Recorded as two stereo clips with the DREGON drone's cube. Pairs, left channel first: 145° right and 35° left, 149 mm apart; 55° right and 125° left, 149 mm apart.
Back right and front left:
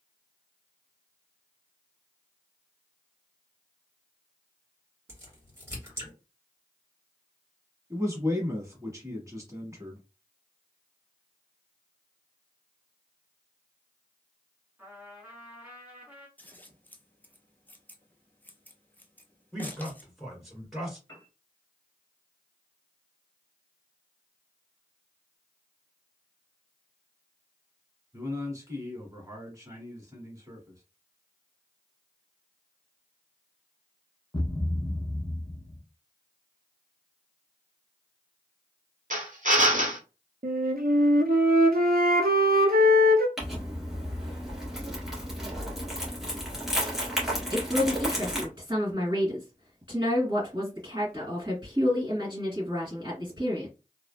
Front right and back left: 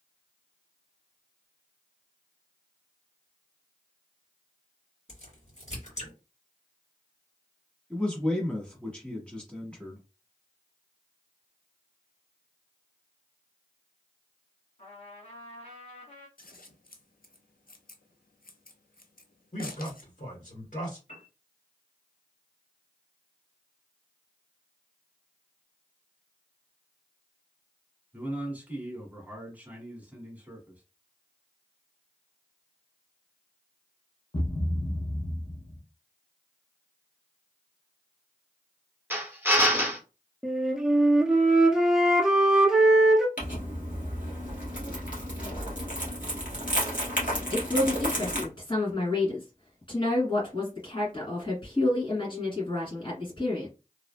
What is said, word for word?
It was Weymouth, which he had just entered. We've got to find some dust. Doing on ski over hard, shiny, descending surface. It will be interesting to some of my readers to know what was the character of her purely imaginative writing at this period.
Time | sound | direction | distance
5.1 | a crack | 35° right | 2.5 m
7.9 | a man speaking | 15° left | 1.1 m
14.8 | a trumpet | 45° right | 1.3 m
16.4 | scissors | 70° right | 0.5 m
19.5 | a man speaking | 55° right | 2 m
21.1 | a piano | 80° right | 2.5 m
28.1 | a man speaking | 60° left | 1.2 m
34.3 | a thud | 95° right | 0.5 m
39.1 | a drill | 50° left | 0.8 m
40.4 | a flute | 40° left | 0.6 m
43.4 | crumpling | 55° right | 1.5 m
47.5 | a woman speaking | 20° right | 2 m